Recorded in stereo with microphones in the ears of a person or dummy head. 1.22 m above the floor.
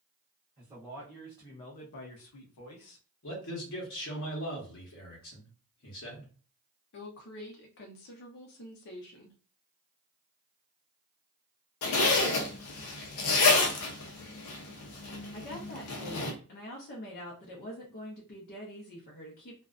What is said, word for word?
As the law ears to be melted by your sweet voice? Let this gift show my love, Leif Erikson, he said. It will create a considerable sensation. I got that, and I also made out that it wasn't going to be dead easy for her to keep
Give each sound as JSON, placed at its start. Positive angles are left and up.
{"t": 0.6, "sound": "a man speaking", "side_deg": -20, "distance_m": 0.8}
{"t": 3.2, "sound": "a man speaking", "side_deg": 60, "distance_m": 0.9}
{"t": 6.9, "sound": "a woman speaking", "side_deg": 60, "distance_m": 0.7}
{"t": 11.8, "sound": "a zipper", "side_deg": 70, "distance_m": 0.6}
{"t": 15.3, "sound": "a woman speaking", "side_deg": 45, "distance_m": 0.6}